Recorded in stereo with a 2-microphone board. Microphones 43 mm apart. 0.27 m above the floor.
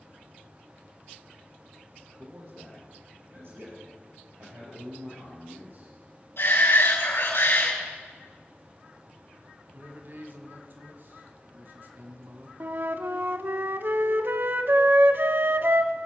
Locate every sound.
2.2 s a man speaking: 70° right (ahead or behind), 6 m
6.4 s a shout: 65° left (ahead or behind), 4 m
9.7 s a man speaking: 50° right (ahead or behind), 1.9 m
12.6 s a flute: 55° right (ahead or behind), 0.6 m